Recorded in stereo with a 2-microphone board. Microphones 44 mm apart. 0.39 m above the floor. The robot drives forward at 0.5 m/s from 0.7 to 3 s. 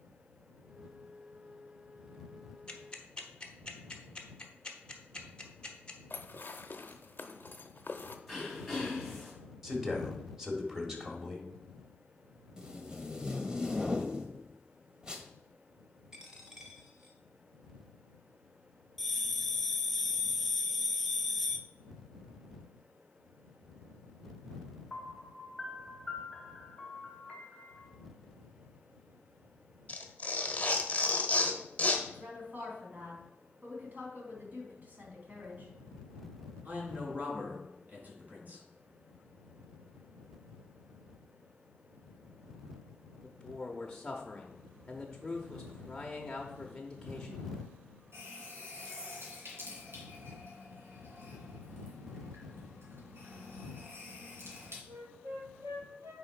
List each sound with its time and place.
2.7 s ticking: 20° left (ahead or behind), 1.0 m; by 6.0 s 15° left (ahead or behind), 1.0 m
6.1 s dishes clattering: 50° left (ahead or behind), 0.7 m
8.3 s throat clearing: centre (ahead or behind), 2.5 m
9.6 s a man speaking: 10° right (ahead or behind), 1.7 m
12.6 s tape being pulled: 20° right (ahead or behind), 1.2 m
16.1 s a dropped coin: 10° right (ahead or behind), 1.2 m
19.0 s a bell: 5° left (ahead or behind), 1.0 m
24.9 s a piano: centre (ahead or behind), 1.6 m
29.9 s tearing paper: 30° left (ahead or behind), 1.1 m
32.1 s a woman speaking: 45° right (ahead or behind), 3.5 m
36.6 s a man speaking: 40° right (ahead or behind), 3 m
43.2 s a man speaking: 15° left (ahead or behind), 0.8 m
48.1 s a running tap: 80° right, 3 m
54.9 s a flute: 75° right (ahead or behind), 1.8 m